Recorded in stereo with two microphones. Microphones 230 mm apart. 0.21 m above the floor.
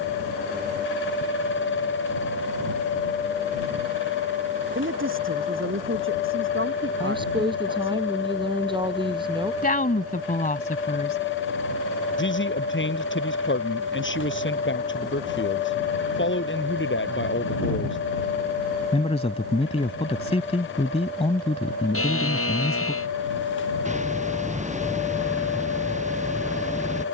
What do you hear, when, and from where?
4.8 s a woman speaking: 55° right (ahead or behind)
7.0 s a woman speaking: 20° right (ahead or behind)
9.6 s a woman speaking: 35° left (ahead or behind)
12.2 s a man speaking: 55° left (ahead or behind)
18.9 s a man speaking: 25° left (ahead or behind)
21.9 s a buzzer: 65° left (ahead or behind)
23.8 s a hiss: 30° right (ahead or behind)